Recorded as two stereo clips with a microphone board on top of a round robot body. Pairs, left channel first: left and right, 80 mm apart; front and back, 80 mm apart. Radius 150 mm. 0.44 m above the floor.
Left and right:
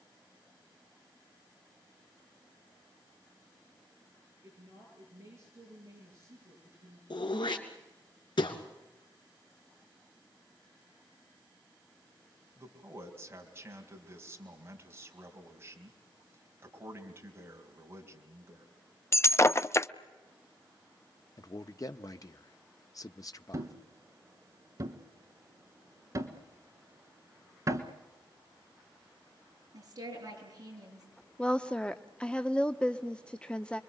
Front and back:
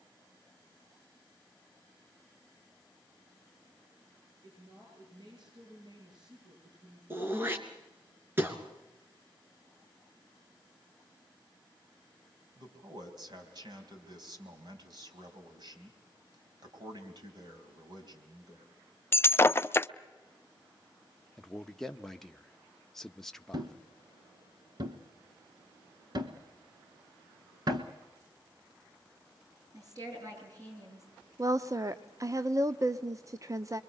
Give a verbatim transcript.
The poets have chanted this momentous revolution according to their religion. It won't again, my dear, said Mister Bob. I stared at my companions. Well, sir, I have a little business to transact.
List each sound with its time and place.
4.4 s a woman speaking: 145° right, 7.5 m
7.1 s throat clearing: 115° left, 3 m
12.6 s a man speaking: 150° right, 4 m
19.1 s breaking glass: 50° left, 0.7 m
21.4 s a man speaking: 85° left, 0.9 m
23.5 s a thud: 140° right, 1.4 m
29.7 s a woman speaking: 135° right, 9 m
31.4 s a woman speaking: 165° left, 1.0 m